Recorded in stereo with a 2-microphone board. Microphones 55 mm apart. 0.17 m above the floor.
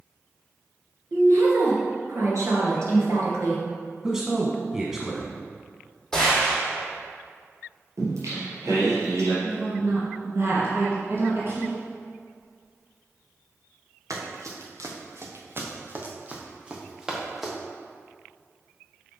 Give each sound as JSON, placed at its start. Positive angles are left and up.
{"t": 1.1, "sound": "a woman speaking", "side_deg": -65, "distance_m": 2.0}
{"t": 4.0, "sound": "a man speaking", "side_deg": -10, "distance_m": 1.1}
{"t": 6.1, "sound": "a gunshot", "side_deg": 10, "distance_m": 2.5}
{"t": 8.0, "sound": "singing", "side_deg": -65, "distance_m": 3.0}
{"t": 9.4, "sound": "a woman speaking", "side_deg": -50, "distance_m": 1.8}
{"t": 14.1, "sound": "running footsteps", "side_deg": -85, "distance_m": 1.8}